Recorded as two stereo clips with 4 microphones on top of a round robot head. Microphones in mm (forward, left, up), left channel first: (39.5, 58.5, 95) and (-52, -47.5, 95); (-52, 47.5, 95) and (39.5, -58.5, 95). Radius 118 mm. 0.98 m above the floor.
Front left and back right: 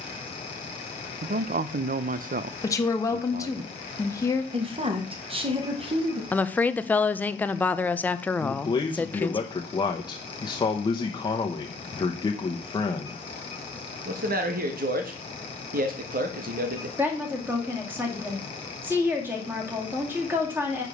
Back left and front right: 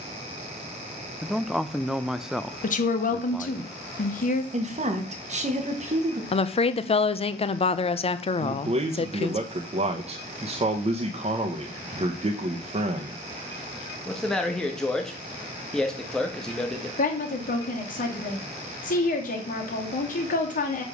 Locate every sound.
1.2 s a man speaking: 135° right, 0.5 m
2.6 s a woman speaking: 115° left, 1.4 m
4.5 s a woman speaking: 80° right, 1.6 m
6.3 s a woman speaking: 125° left, 0.7 m
8.4 s a man speaking: 10° right, 0.9 m
14.1 s a man speaking: 145° right, 1.2 m
17.0 s a woman speaking: 155° left, 2.5 m